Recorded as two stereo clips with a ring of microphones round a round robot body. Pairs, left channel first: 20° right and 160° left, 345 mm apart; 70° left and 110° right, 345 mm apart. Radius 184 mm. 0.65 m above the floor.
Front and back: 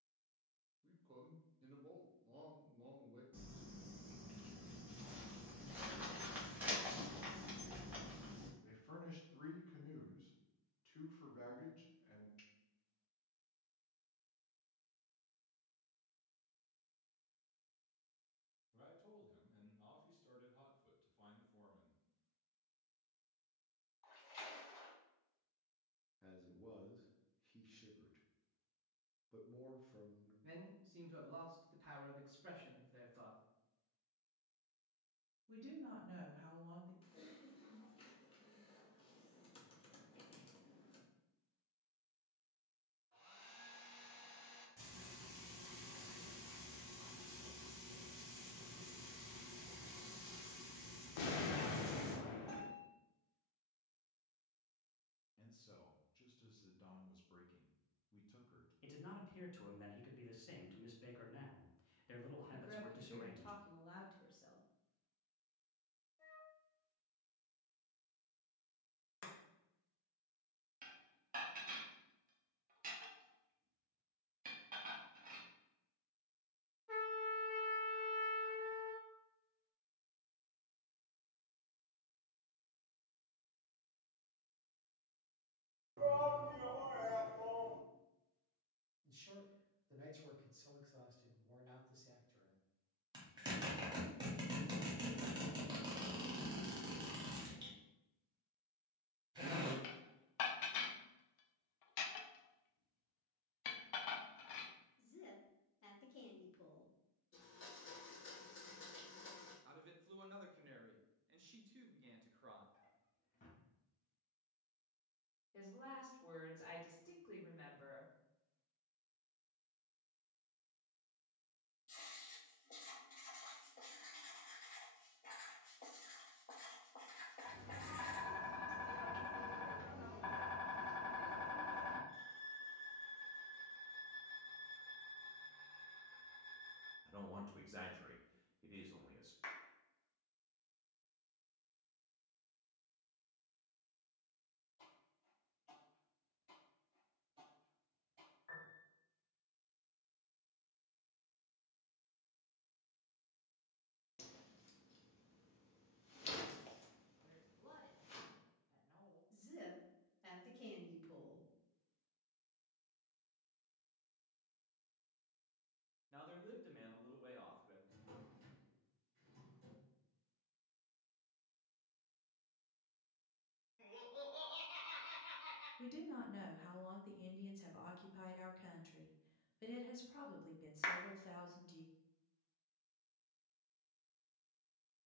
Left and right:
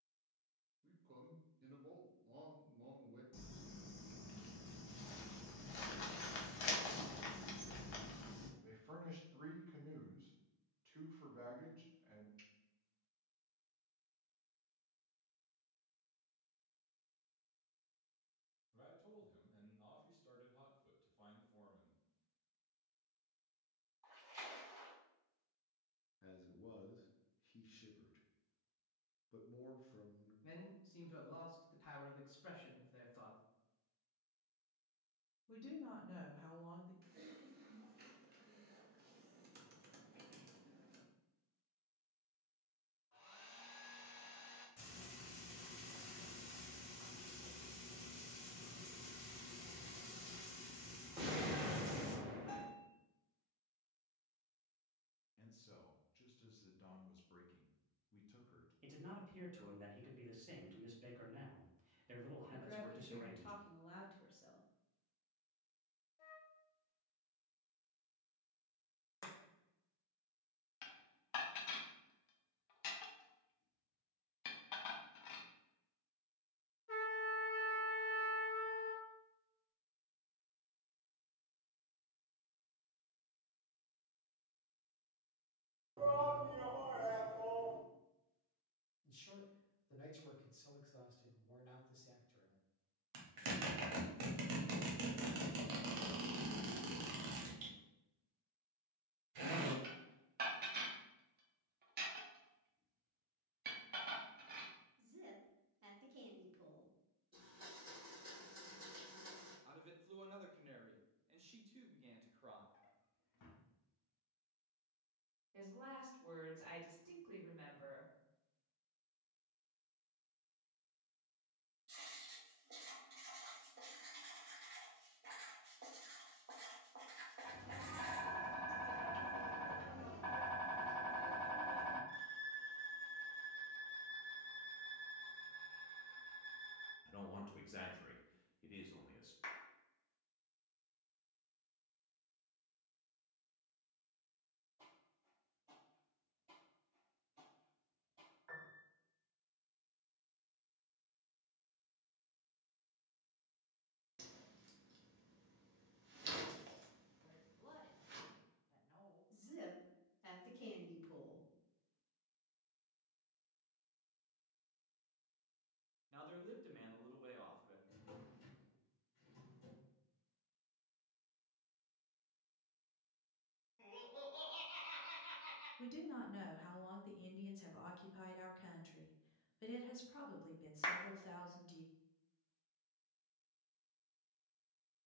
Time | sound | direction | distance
0.8 | a man speaking | 145° right | 0.8 m
3.3 | crumpling | 70° left | 0.8 m
8.6 | a man speaking | 55° right | 1.4 m
12.4 | a finger snap | 35° right | 1.5 m
18.7 | a man speaking | 30° right | 1.9 m
24.0 | a splash | 30° right | 1.6 m
26.2 | a man speaking | 65° left | 0.6 m
30.4 | a man speaking | 105° left | 0.9 m
35.5 | a woman speaking | 95° left | 1.2 m
37.0 | typing on a keyboard | 85° right | 0.6 m
43.1 | a hair dryer | 95° left | 1.4 m
44.8 | frying | 75° left | 1.7 m
51.2 | an explosion | 35° right | 0.6 m
52.5 | a bell | 50° left | 1.3 m
55.4 | a man speaking | 45° left | 0.6 m
58.8 | a man speaking | 50° right | 0.8 m
62.5 | a woman speaking | 30° left | 0.5 m
66.2 | a flute | 60° left | 0.6 m
69.2 | chopping | 10° right | 0.8 m
70.8 | dishes clattering | 90° left | 0.5 m
76.9 | a trumpet | 70° left | 1.3 m
86.0 | a shout | 175° right | 0.7 m
89.0 | a man speaking | 80° left | 1.8 m
93.1 | a zipper | 125° right | 0.8 m
99.8 | dishes clattering | 50° right | 0.5 m
105.0 | a woman speaking | 70° right | 1.0 m
107.3 | a blender | 45° right | 1.4 m
109.7 | a man speaking | 175° right | 0.6 m
112.7 | a drawer | 45° left | 0.7 m
115.5 | a woman speaking | 80° right | 1.3 m
121.9 | writing | 75° right | 0.7 m
127.4 | tapping | 10° right | 1.7 m
132.1 | a violin | 110° right | 0.7 m
137.1 | a man speaking | 90° left | 0.5 m
139.4 | a clap | 20° left | 1.0 m
144.8 | footsteps | 30° right | 1.5 m
148.5 | a piano | 90° right | 0.9 m
154.2 | a whoosh | 80° right | 0.7 m
157.2 | a woman speaking | 75° left | 2.0 m
159.3 | a woman speaking | 65° left | 1.8 m
166.1 | a man speaking | 120° right | 0.9 m
167.9 | a drawer | 100° left | 1.2 m
173.8 | laughter | straight ahead | 1.3 m
175.8 | a woman speaking | 30° left | 0.7 m
180.8 | a clap | 5° left | 0.6 m